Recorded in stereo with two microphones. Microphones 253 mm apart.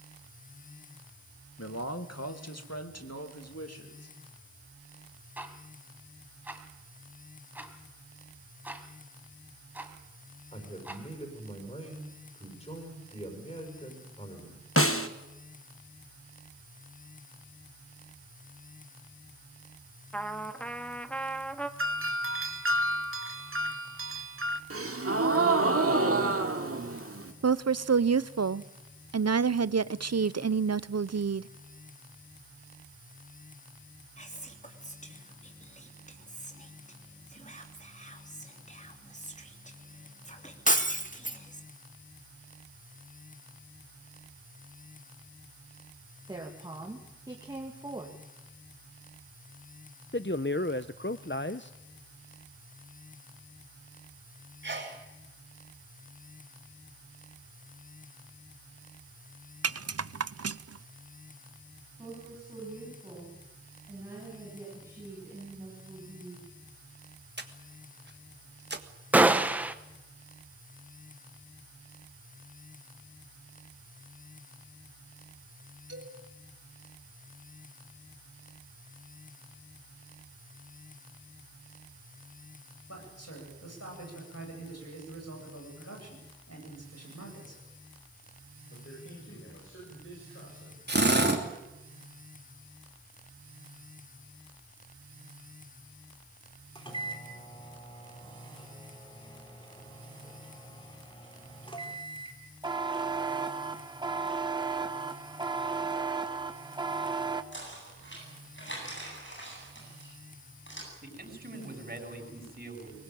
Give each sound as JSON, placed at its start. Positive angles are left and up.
{"t": 1.6, "sound": "a man speaking", "side_deg": 65, "distance_m": 1.6}
{"t": 5.4, "sound": "ticking", "side_deg": -5, "distance_m": 2.0}
{"t": 10.5, "sound": "a man speaking", "side_deg": 25, "distance_m": 5.5}
{"t": 14.8, "sound": "a snare drum", "side_deg": 60, "distance_m": 1.3}
{"t": 20.1, "sound": "a trumpet", "side_deg": 5, "distance_m": 1.3}
{"t": 21.8, "sound": "a doorbell", "side_deg": -55, "distance_m": 1.1}
{"t": 24.7, "sound": "a gasp", "side_deg": -60, "distance_m": 2.0}
{"t": 27.4, "sound": "a woman speaking", "side_deg": -80, "distance_m": 0.6}
{"t": 34.2, "sound": "whispering", "side_deg": 30, "distance_m": 3.5}
{"t": 40.7, "sound": "breaking glass", "side_deg": 30, "distance_m": 1.2}
{"t": 46.3, "sound": "a woman speaking", "side_deg": -15, "distance_m": 2.5}
{"t": 50.1, "sound": "a man speaking", "side_deg": 45, "distance_m": 0.5}
{"t": 54.6, "sound": "a sneeze", "side_deg": -45, "distance_m": 5.5}
{"t": 59.6, "sound": "a rattle", "side_deg": -70, "distance_m": 0.5}
{"t": 62.0, "sound": "a woman speaking", "side_deg": -10, "distance_m": 10.0}
{"t": 67.4, "sound": "breathing", "side_deg": -45, "distance_m": 1.5}
{"t": 69.1, "sound": "a gunshot", "side_deg": -5, "distance_m": 1.0}
{"t": 75.9, "sound": "a man speaking", "side_deg": -70, "distance_m": 3.5}
{"t": 82.9, "sound": "a man speaking", "side_deg": 80, "distance_m": 8.5}
{"t": 88.7, "sound": "a man speaking", "side_deg": 55, "distance_m": 8.0}
{"t": 90.9, "sound": "a drill", "side_deg": -40, "distance_m": 3.0}
{"t": 96.8, "sound": "a microwave", "side_deg": 20, "distance_m": 3.5}
{"t": 102.6, "sound": "a buzzer", "side_deg": -15, "distance_m": 1.2}
{"t": 107.5, "sound": "knocking", "side_deg": 50, "distance_m": 9.0}
{"t": 111.0, "sound": "a man speaking", "side_deg": -35, "distance_m": 6.5}